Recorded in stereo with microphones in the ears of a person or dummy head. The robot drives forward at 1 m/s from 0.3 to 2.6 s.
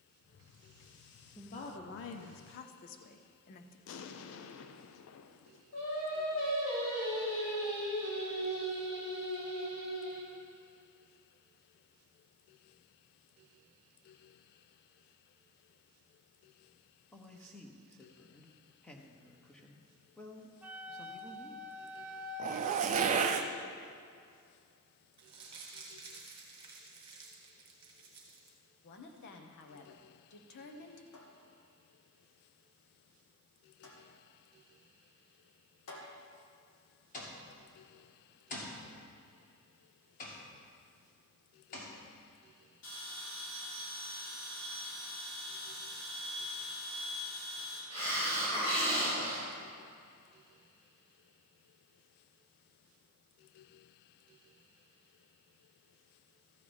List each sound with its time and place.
1.4 s a woman speaking: 30° left (ahead or behind), 1.0 m; by 3.8 s 55° left (ahead or behind), 0.7 m
3.9 s an explosion: 70° left (ahead or behind), 0.6 m
5.7 s singing: 75° left (ahead or behind), 4.5 m
17.1 s a man speaking: 5° left (ahead or behind), 1.1 m
20.6 s a flute: 10° right (ahead or behind), 0.6 m
22.4 s a zipper: 35° right (ahead or behind), 0.5 m
25.2 s crumpling: 25° right (ahead or behind), 1.6 m
28.8 s a woman speaking: 65° left (ahead or behind), 1.0 m
31.1 s a cupboard door: 75° left (ahead or behind), 1.7 m
37.1 s an alarm clock: 40° left (ahead or behind), 2 m
42.8 s a bell: 65° left (ahead or behind), 4 m
47.9 s a hiss: 15° left (ahead or behind), 4 m